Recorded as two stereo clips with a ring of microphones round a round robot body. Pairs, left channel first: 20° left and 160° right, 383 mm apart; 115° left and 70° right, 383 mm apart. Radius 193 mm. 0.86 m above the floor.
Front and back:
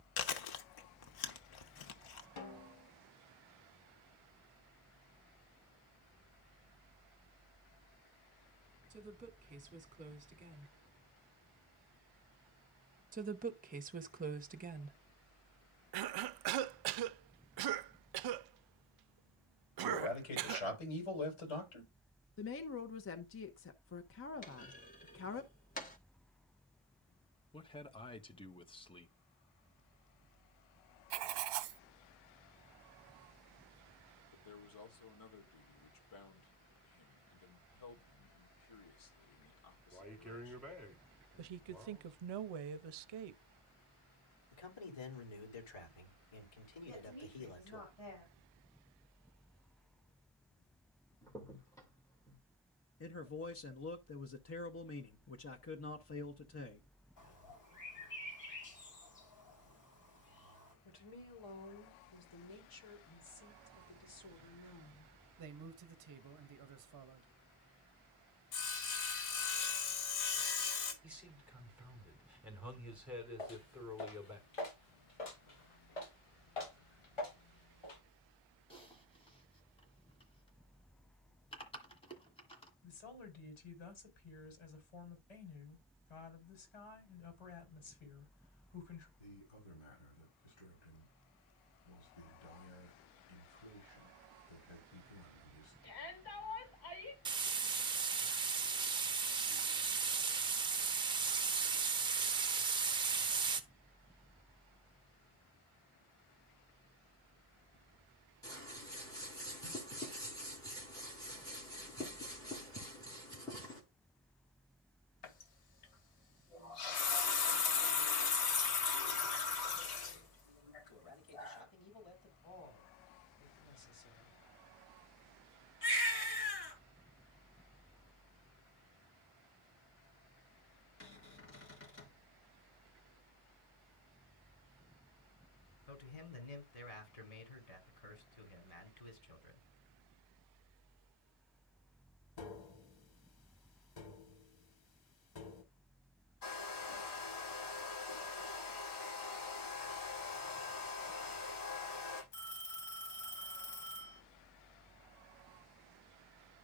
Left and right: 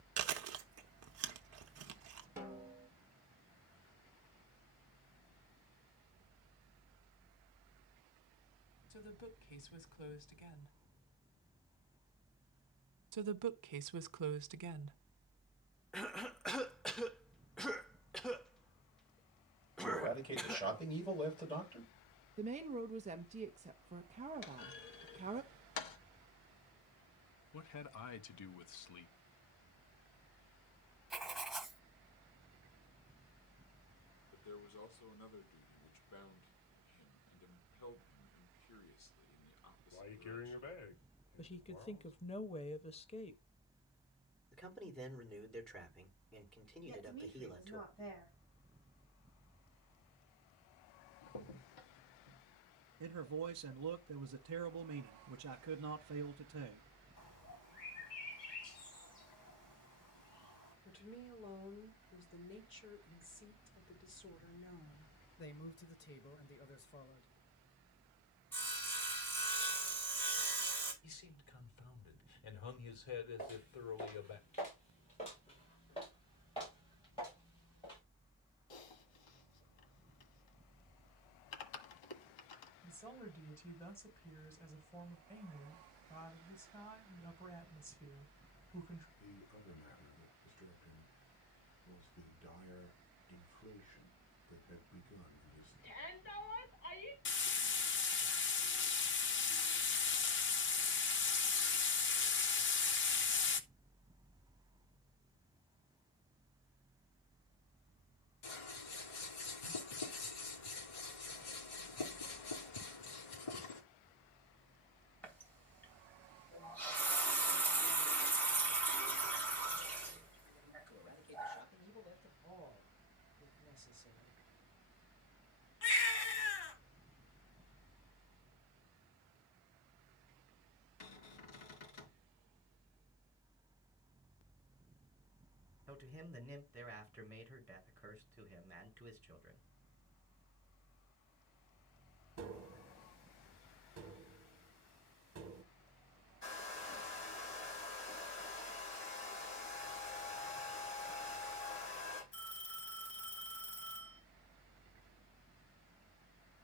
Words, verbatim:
So the bookcase was closed again. So the bookcase was closed again. To eradicate the shopping evil, laughed the doctor. The main road was empty except for a caravan. A cara- What had I to do with sleep? But there was also another duty which bound him and impelled him imperiously in the opposite Why are you direction. Carrying your bag? But he could think of no way of escape. The company then renewed their trapping and continued it up the Gila to not there. In her voice and look there was a terrible meaning, which I could not fail to take. For to me alone was the nature and seat of the disorder known. They moved to the table and the others followed. He seemed confounded and hung his head as if thoroughly abashed. The solar deity thus appears as a form of Anu, god of the sky and the upper atmosphere, who controls. The other matter that disturbed him was the dire inflation that had begun in his... Ten dollars? Are you... Though to him the nymph thereafter made her death a curse to him and to his children.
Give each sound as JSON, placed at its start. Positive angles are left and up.
{"t": 0.2, "sound": "chewing", "azimuth_deg": -15, "distance_m": 1.0}
{"t": 2.4, "sound": "a snare drum", "azimuth_deg": 15, "distance_m": 3.0}
{"t": 8.9, "sound": "a woman speaking", "azimuth_deg": 130, "distance_m": 2.5}
{"t": 13.1, "sound": "a woman speaking", "azimuth_deg": -95, "distance_m": 0.8}
{"t": 15.9, "sound": "a cough", "azimuth_deg": -160, "distance_m": 0.5}
{"t": 19.8, "sound": "a man speaking", "azimuth_deg": 35, "distance_m": 5.0}
{"t": 22.4, "sound": "a woman speaking", "azimuth_deg": -5, "distance_m": 0.7}
{"t": 24.4, "sound": "a clunk", "azimuth_deg": 95, "distance_m": 1.2}
{"t": 27.5, "sound": "a man speaking", "azimuth_deg": 95, "distance_m": 0.8}
{"t": 31.1, "sound": "writing", "azimuth_deg": -155, "distance_m": 0.8}
{"t": 34.3, "sound": "a man speaking", "azimuth_deg": 60, "distance_m": 2.0}
{"t": 39.9, "sound": "a man speaking", "azimuth_deg": 110, "distance_m": 2.0}
{"t": 41.4, "sound": "a woman speaking", "azimuth_deg": -175, "distance_m": 0.7}
{"t": 44.5, "sound": "a man speaking", "azimuth_deg": 25, "distance_m": 2.5}
{"t": 46.9, "sound": "a woman speaking", "azimuth_deg": 35, "distance_m": 8.0}
{"t": 51.2, "sound": "a crack", "azimuth_deg": 105, "distance_m": 3.0}
{"t": 53.0, "sound": "a man speaking", "azimuth_deg": -25, "distance_m": 0.9}
{"t": 57.2, "sound": "a bird", "azimuth_deg": 60, "distance_m": 6.0}
{"t": 60.9, "sound": "a woman speaking", "azimuth_deg": 55, "distance_m": 3.0}
{"t": 65.4, "sound": "a man speaking", "azimuth_deg": 170, "distance_m": 0.8}
{"t": 68.5, "sound": "sawing", "azimuth_deg": 30, "distance_m": 3.5}
{"t": 71.0, "sound": "a man speaking", "azimuth_deg": 115, "distance_m": 3.0}
{"t": 73.4, "sound": "footsteps", "azimuth_deg": 45, "distance_m": 4.5}
{"t": 78.7, "sound": "typing on a keyboard", "azimuth_deg": 100, "distance_m": 1.6}
{"t": 82.8, "sound": "a woman speaking", "azimuth_deg": 30, "distance_m": 4.5}
{"t": 89.2, "sound": "a man speaking", "azimuth_deg": 40, "distance_m": 6.5}
{"t": 95.8, "sound": "a shout", "azimuth_deg": 55, "distance_m": 8.0}
{"t": 97.2, "sound": "frying", "azimuth_deg": 135, "distance_m": 1.0}
{"t": 108.4, "sound": "scissors", "azimuth_deg": 105, "distance_m": 3.0}
{"t": 115.2, "sound": "a running tap", "azimuth_deg": 25, "distance_m": 2.5}
{"t": 120.9, "sound": "a man speaking", "azimuth_deg": 60, "distance_m": 6.0}
{"t": 122.4, "sound": "a man speaking", "azimuth_deg": 35, "distance_m": 5.5}
{"t": 125.8, "sound": "a baby crying", "azimuth_deg": 90, "distance_m": 4.0}
{"t": 131.0, "sound": "a cupboard door", "azimuth_deg": 85, "distance_m": 3.5}
{"t": 135.9, "sound": "a man speaking", "azimuth_deg": 15, "distance_m": 3.5}
{"t": 142.4, "sound": "tapping", "azimuth_deg": -15, "distance_m": 1.5}
{"t": 146.4, "sound": "a hair dryer", "azimuth_deg": 50, "distance_m": 6.5}
{"t": 152.3, "sound": "a phone ringing", "azimuth_deg": 55, "distance_m": 4.0}